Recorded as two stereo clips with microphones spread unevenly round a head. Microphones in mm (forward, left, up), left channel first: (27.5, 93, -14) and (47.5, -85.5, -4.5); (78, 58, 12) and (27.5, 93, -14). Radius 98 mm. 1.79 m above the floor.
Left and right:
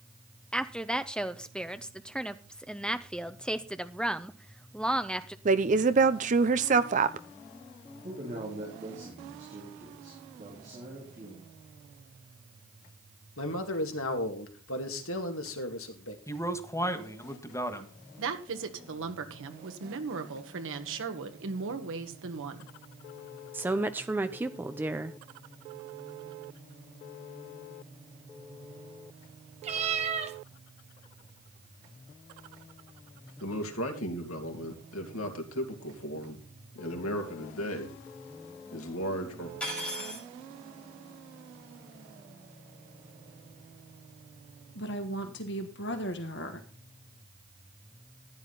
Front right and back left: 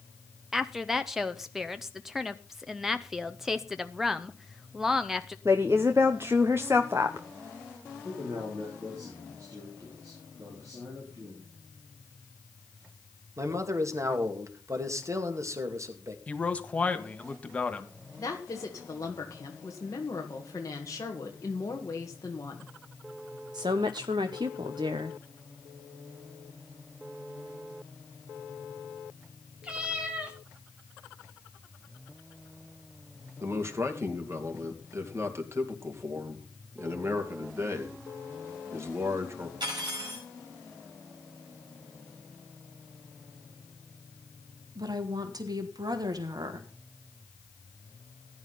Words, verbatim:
After that show of spirits, the turnips in that field tasted of rum, long after... Lady Isabel drew herself up. My mother is now old, but is still in the service of Babe. He rose quietly and looked about him. That visit to the lumber camp was memorable for Nan Sherwood in more ways than one. So much for my pupil, dear. The most striking development, if not the typical form, in America today is large or... But I want to be a brother to her.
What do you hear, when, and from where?
0.5 s a woman speaking: 10° left, 0.6 m
5.5 s a woman speaking: 135° right, 0.8 m
8.0 s a man speaking: 140° right, 4 m
13.4 s a man speaking: 100° left, 2.5 m
16.3 s a man speaking: 20° left, 1.7 m
18.2 s a woman speaking: 85° right, 1.7 m
23.5 s a woman speaking: 165° right, 0.9 m
29.6 s a cat meowing: 115° right, 1.2 m
33.4 s a man speaking: 100° left, 2.5 m
39.6 s cutlery clinking: straight behind, 6.5 m
44.8 s a woman speaking: 125° left, 1.4 m